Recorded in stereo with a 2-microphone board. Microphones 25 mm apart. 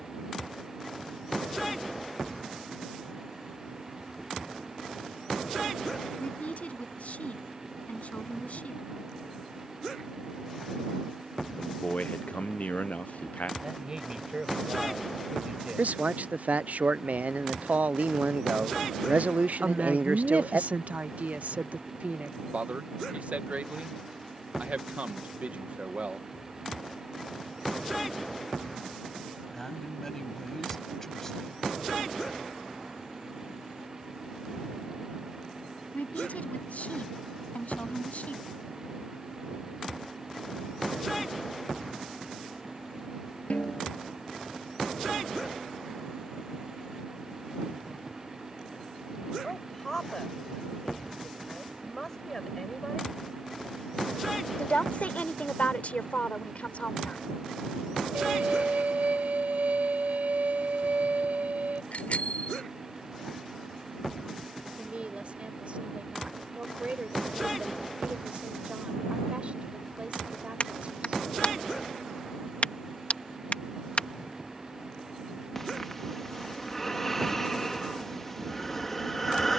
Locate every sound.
6.2 s a woman speaking: 60° left (ahead or behind)
11.6 s a man speaking: 70° left (ahead or behind)
13.6 s a man speaking: 30° right (ahead or behind)
15.8 s a man speaking: 75° right (ahead or behind)
19.6 s a woman speaking: 80° right
22.5 s a man speaking: 65° right (ahead or behind)
29.5 s a man speaking: 20° left (ahead or behind)
35.9 s a woman speaking: 70° left (ahead or behind)
43.5 s a snare drum: 60° left (ahead or behind)
49.4 s a woman speaking: 20° left (ahead or behind)
54.6 s a woman speaking: 65° left (ahead or behind)
58.1 s a violin: 75° right (ahead or behind)
61.9 s a bicycle bell: 70° left (ahead or behind)
64.8 s a woman speaking: 50° right (ahead or behind)
70.6 s a clap: 60° left (ahead or behind)
75.5 s breathing: 15° left (ahead or behind)